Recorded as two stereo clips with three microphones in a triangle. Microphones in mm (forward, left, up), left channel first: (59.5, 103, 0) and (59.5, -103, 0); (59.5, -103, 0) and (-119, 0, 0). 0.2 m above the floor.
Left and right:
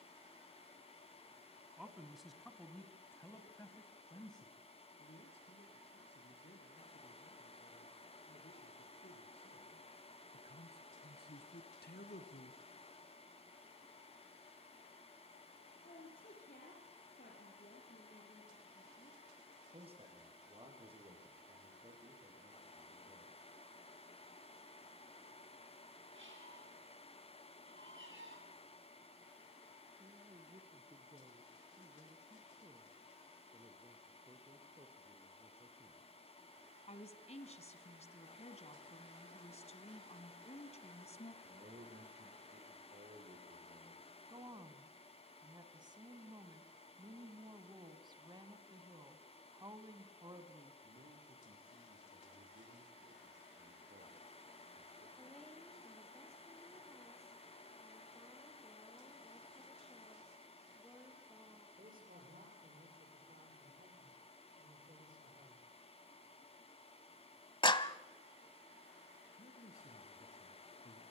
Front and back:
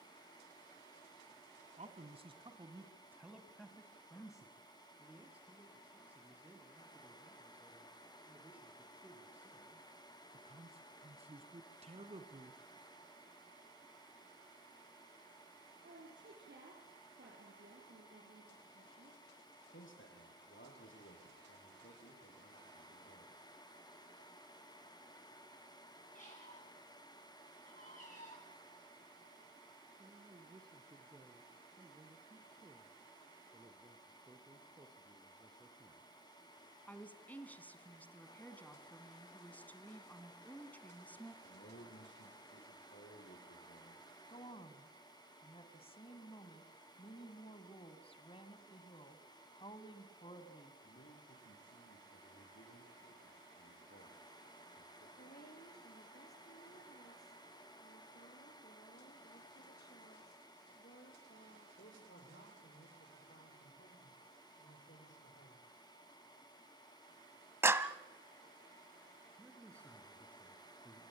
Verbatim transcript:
Often this is coupled with telepathic dancing. The consequences were terrible. Since then, Ron was awake and he quickly taken out of the world. I wish I could go and run a picture. And it went so possibly with her team. I was anxious to finish the repair job for me who was to leave on an early train this morning. Go on. And at the same moment, many more wolves ran up the hill, howling horribly. The rain and the best part of the house, and the long, white covered shores, were gone. This was not the most of the black companion on the face of her. Every sound of the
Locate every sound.
1.8 s a man speaking: 175° right, 2 m; by 4.5 s 30° left, 2 m
5.0 s a man speaking: 65° left, 4.5 m
10.3 s a man speaking: 100° left, 2 m
15.8 s a woman speaking: 130° left, 5 m
19.7 s a man speaking: 30° right, 7 m
26.1 s a squeak: 80° right, 7.5 m
30.0 s a man speaking: 145° right, 2.5 m
36.9 s a woman speaking: 50° left, 1.8 m
41.4 s a man speaking: 45° right, 6.5 m
44.3 s a woman speaking: 50° right, 1.7 m
50.8 s a man speaking: 50° right, 5 m
55.2 s a woman speaking: straight ahead, 4.5 m
61.8 s a man speaking: 45° right, 9 m
67.6 s a clap: 90° left, 0.8 m
69.3 s a man speaking: 50° left, 2.5 m